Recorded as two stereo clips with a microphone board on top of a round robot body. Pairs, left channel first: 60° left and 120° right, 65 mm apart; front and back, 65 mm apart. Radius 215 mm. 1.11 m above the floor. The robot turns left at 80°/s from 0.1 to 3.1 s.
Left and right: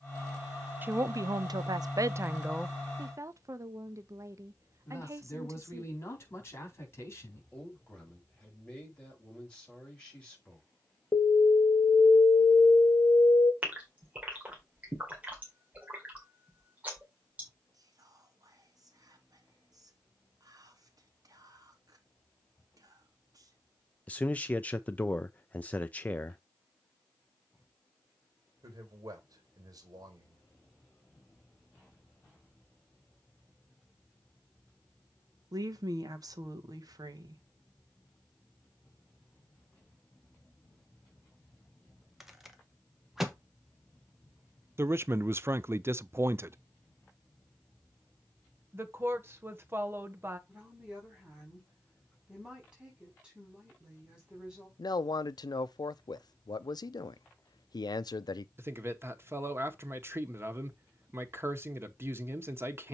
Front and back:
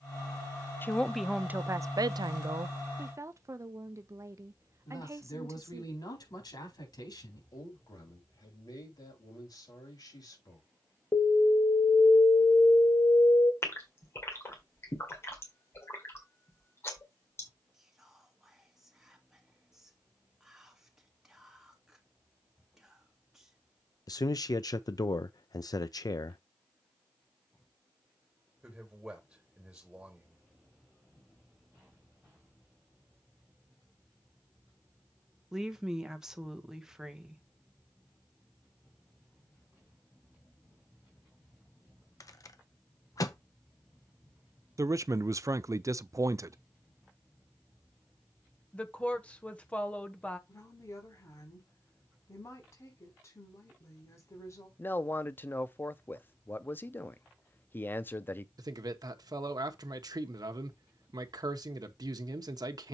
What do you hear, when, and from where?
0.8 s a woman speaking: 60° right, 0.5 m; by 2.8 s 145° left, 0.5 m
3.0 s a woman speaking: 140° right, 0.8 m; by 5.8 s 150° right, 0.8 m
4.8 s a man speaking: 10° left, 4.5 m
7.5 s a man speaking: 15° right, 5 m
11.1 s an alarm: 20° left, 1.5 m
13.6 s a gasp: 50° right, 1.7 m
17.7 s whispering: 95° right, 2 m
24.1 s a man speaking: 5° right, 0.6 m
28.6 s a man speaking: 105° right, 2.5 m
35.5 s a woman speaking: 100° right, 1.1 m
42.2 s a rattle: 35° right, 0.9 m
44.8 s a man speaking: 160° right, 0.6 m
48.7 s a woman speaking: 70° right, 1.5 m
50.5 s a woman speaking: 40° right, 4 m
54.8 s a man speaking: 60° left, 0.6 m
58.6 s a man speaking: 170° right, 1.0 m